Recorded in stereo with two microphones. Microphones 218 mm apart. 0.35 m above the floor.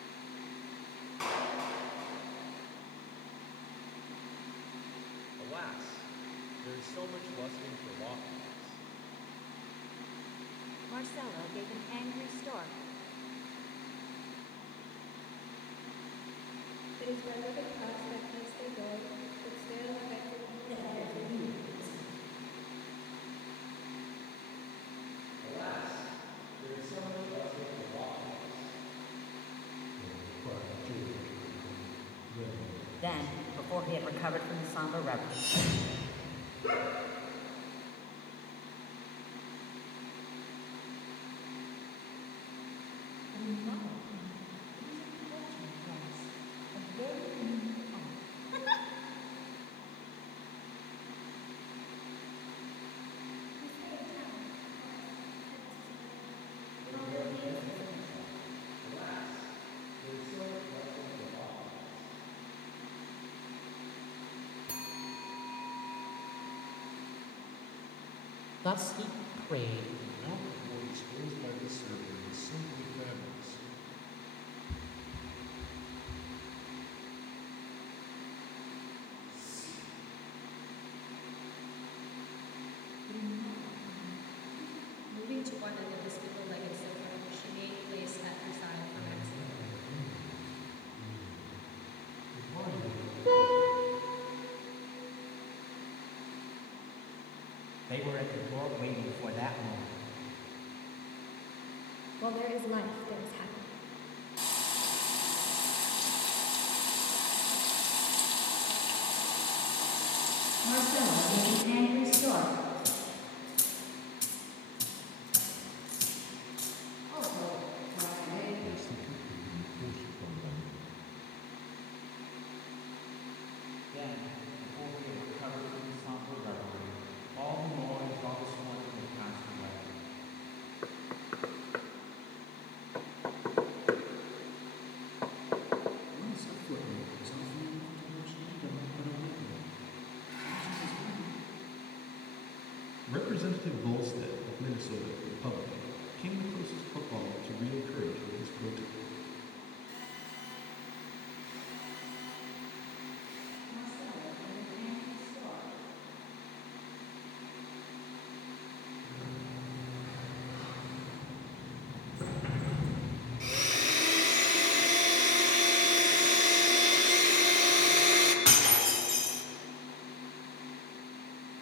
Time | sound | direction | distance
1.2 | a clap | centre (ahead or behind) | 3 m
5.4 | a man speaking | 5° right (ahead or behind) | 1.2 m
10.9 | a woman speaking | 5° left (ahead or behind) | 0.8 m
17.0 | a woman speaking | 40° left (ahead or behind) | 1.5 m
20.7 | a woman speaking | 80° right | 6 m
25.4 | a man speaking | 45° right (ahead or behind) | 6 m
30.0 | a man speaking | 5° right (ahead or behind) | 4 m
33.0 | a woman speaking | 10° left (ahead or behind) | 1.4 m
35.3 | a thud | 35° right (ahead or behind) | 4 m
36.6 | a dog barking | 80° left | 2.5 m
43.3 | a woman speaking | 30° right (ahead or behind) | 1.7 m
48.5 | a giggle | 55° left (ahead or behind) | 0.6 m
53.6 | a woman speaking | 65° right (ahead or behind) | 3 m
56.8 | a man speaking | 50° right (ahead or behind) | 7 m
58.8 | a man speaking | 20° right (ahead or behind) | 4 m
64.7 | a bell | 5° right (ahead or behind) | 0.9 m
68.6 | a man speaking | 25° left (ahead or behind) | 0.9 m
70.0 | a man speaking | 40° right (ahead or behind) | 1.7 m
74.7 | footsteps | centre (ahead or behind) | 0.5 m
79.3 | whispering | 5° left (ahead or behind) | 5 m
83.1 | a woman speaking | 70° right (ahead or behind) | 5 m
85.1 | a woman speaking | 60° right (ahead or behind) | 2 m
89.0 | a man speaking | 30° left (ahead or behind) | 3.5 m
93.2 | a car horn | 60° right (ahead or behind) | 4 m
97.9 | a man speaking | 15° right (ahead or behind) | 2 m
102.2 | a woman speaking | 40° left (ahead or behind) | 1.4 m
104.4 | frying | 25° left (ahead or behind) | 0.7 m
110.6 | a woman speaking | 15° right (ahead or behind) | 5.5 m
112.1 | a dropped coin | 75° right (ahead or behind) | 1.9 m
117.1 | a woman speaking | 20° right (ahead or behind) | 3 m
118.6 | a man speaking | 50° right (ahead or behind) | 1.4 m
123.9 | a woman speaking | 35° right (ahead or behind) | 2 m
130.8 | knocking | 15° left (ahead or behind) | 0.5 m
136.1 | a man speaking | 25° left (ahead or behind) | 3 m
140.2 | dishes clattering | 5° left (ahead or behind) | 4.5 m
143.1 | a man speaking | 5° right (ahead or behind) | 2 m
149.9 | a phone buzzing | 70° right (ahead or behind) | 2.5 m
153.7 | a woman speaking | 50° right (ahead or behind) | 5.5 m
159.0 | a sliding door | 10° left (ahead or behind) | 3.5 m
163.4 | a blender | 35° right (ahead or behind) | 1.1 m
168.4 | breaking glass | 80° right | 1.0 m